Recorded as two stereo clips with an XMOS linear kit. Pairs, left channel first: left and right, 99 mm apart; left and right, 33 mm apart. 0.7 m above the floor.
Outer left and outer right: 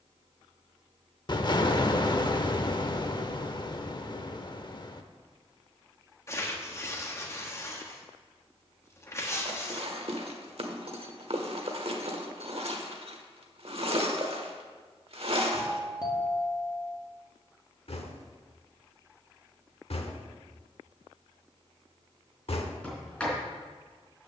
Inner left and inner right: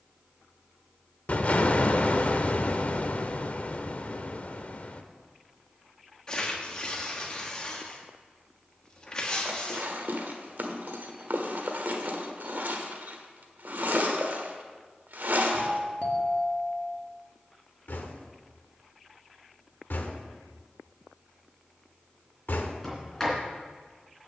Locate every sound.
1.3 s an explosion: 45° left (ahead or behind), 0.7 m
6.3 s tearing paper: 25° left (ahead or behind), 1.4 m
9.4 s dishes clattering: 65° right (ahead or behind), 1.2 m
15.5 s a doorbell: 40° left (ahead or behind), 1.7 m
17.9 s knocking: 70° left (ahead or behind), 1.1 m
22.8 s a sliding door: 10° left (ahead or behind), 3.5 m